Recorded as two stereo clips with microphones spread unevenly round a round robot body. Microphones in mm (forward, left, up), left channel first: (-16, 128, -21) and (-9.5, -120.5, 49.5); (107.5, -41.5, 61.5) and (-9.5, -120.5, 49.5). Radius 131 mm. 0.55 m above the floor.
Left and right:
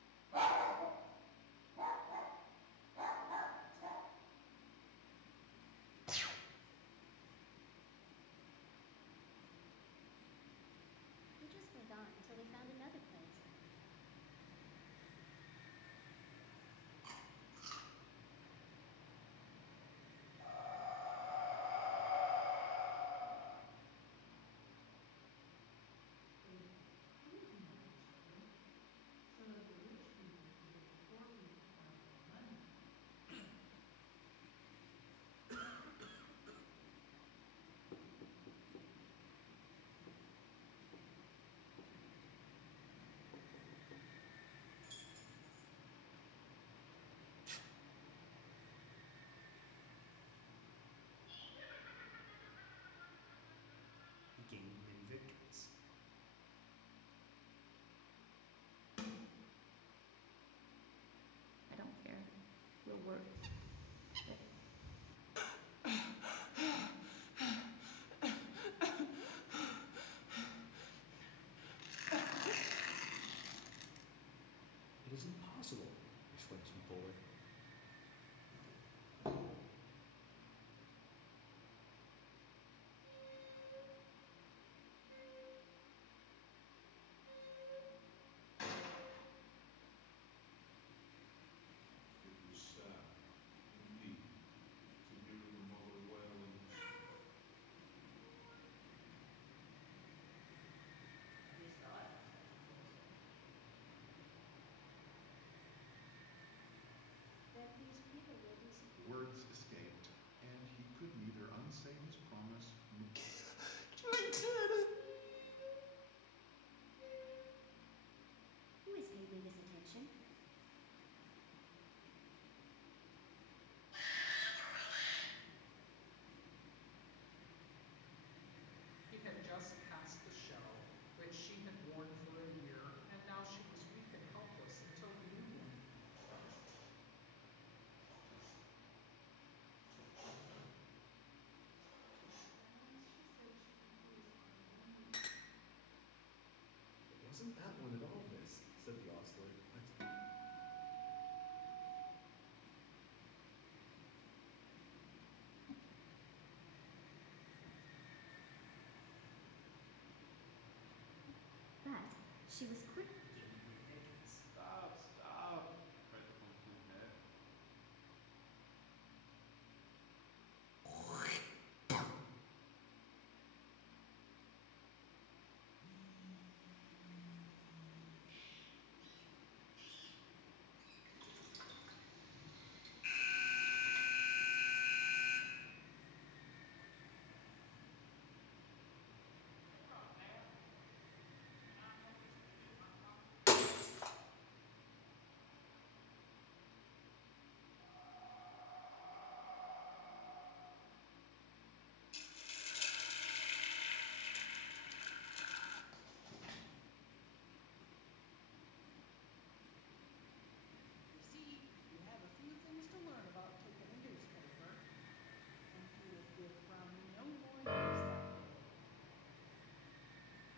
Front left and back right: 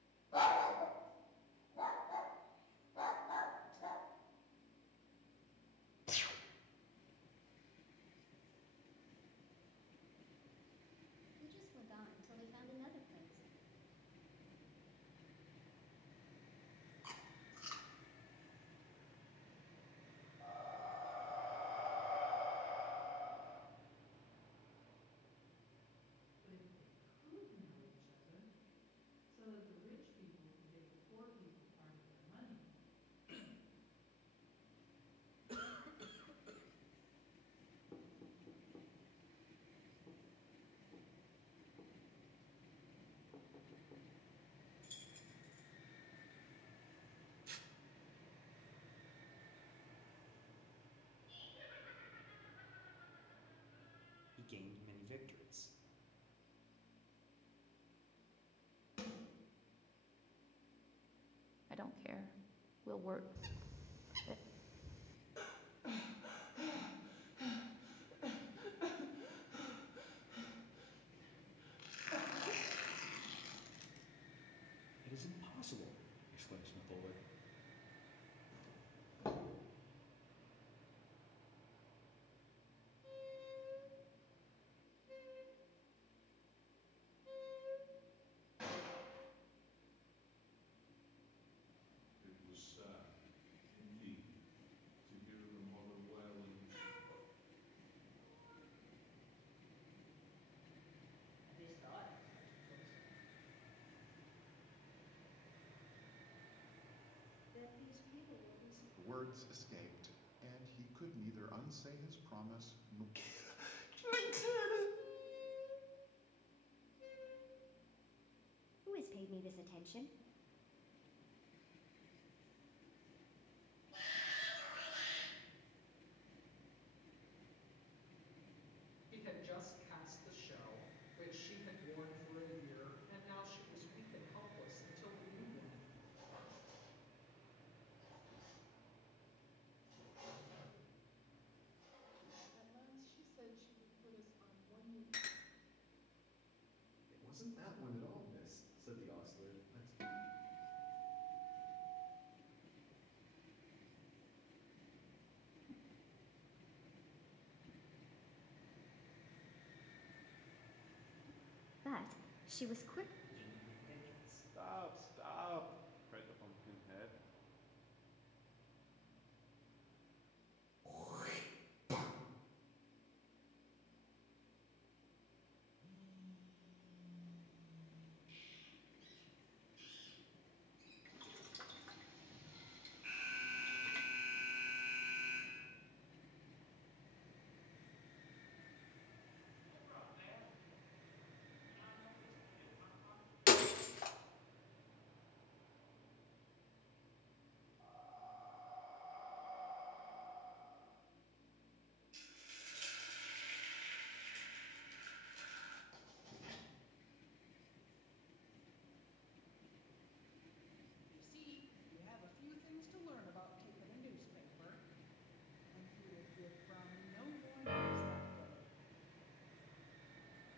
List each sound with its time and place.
0.3 s a dog barking: 20° right, 1.7 m
6.1 s a gunshot: straight ahead, 1.0 m
11.4 s a woman speaking: 170° left, 1.0 m
17.0 s chewing: 70° right, 2.5 m
20.4 s breathing: 120° left, 1.8 m
26.4 s a woman speaking: 130° left, 4.5 m
33.3 s throat clearing: 45° left, 0.9 m
35.5 s a cough: 120° right, 1.4 m
37.9 s knocking: 110° left, 1.0 m
44.8 s keys jangling: 45° right, 1.8 m
47.5 s tearing paper: 145° right, 0.5 m
51.3 s laughter: 125° left, 3 m
54.4 s a man speaking: 120° right, 1.0 m
59.0 s a snare drum: 45° left, 1.7 m
61.7 s a woman speaking: 80° right, 0.7 m
63.4 s a bird: 75° right, 0.6 m
65.4 s breathing: 110° left, 0.6 m
71.8 s tearing paper: 30° left, 0.7 m
75.0 s a man speaking: 45° left, 0.9 m
78.5 s a doorbell: 10° left, 1.1 m
83.0 s a squeak: 55° right, 3 m
88.6 s a gunshot: 130° left, 1.8 m
92.2 s a man speaking: 155° left, 4 m
96.7 s a cat meowing: 170° left, 5 m
101.5 s a man speaking: 160° right, 4.5 m
107.5 s a woman speaking: 35° left, 1.9 m
109.0 s a man speaking: 125° right, 1.1 m
113.2 s a sneeze: 100° left, 0.8 m
115.0 s a squeak: 15° left, 3.5 m
118.9 s a woman speaking: 40° right, 0.7 m
123.9 s a shout: 100° left, 4 m
129.1 s a woman speaking: 60° left, 2.5 m
135.9 s a squeak: 160° left, 5 m
142.5 s a woman speaking: 80° right, 4 m
145.1 s a clink: 35° left, 0.6 m
147.1 s a man speaking: 145° left, 1.9 m
150.0 s a guitar: 135° right, 0.9 m
155.7 s a whoosh: 110° left, 0.6 m
161.8 s a woman speaking: 55° right, 0.6 m
163.2 s a man speaking: 115° left, 3.5 m
164.6 s a man speaking: 80° right, 1.0 m
170.8 s throat clearing: 135° left, 1.0 m
175.8 s a phone buzzing: 135° left, 1.0 m
178.3 s a bird: 165° right, 5.5 m
181.1 s boiling: 80° right, 1.6 m
183.0 s an alarm: 135° left, 0.7 m
189.7 s a woman speaking: 45° left, 5 m
193.5 s breaking glass: 15° left, 0.7 m
197.8 s breathing: 95° right, 3 m
202.1 s frying: 160° left, 0.5 m
205.9 s writing: straight behind, 2.5 m
211.1 s a woman speaking: 65° left, 1.0 m
217.7 s a piano: 170° right, 2.5 m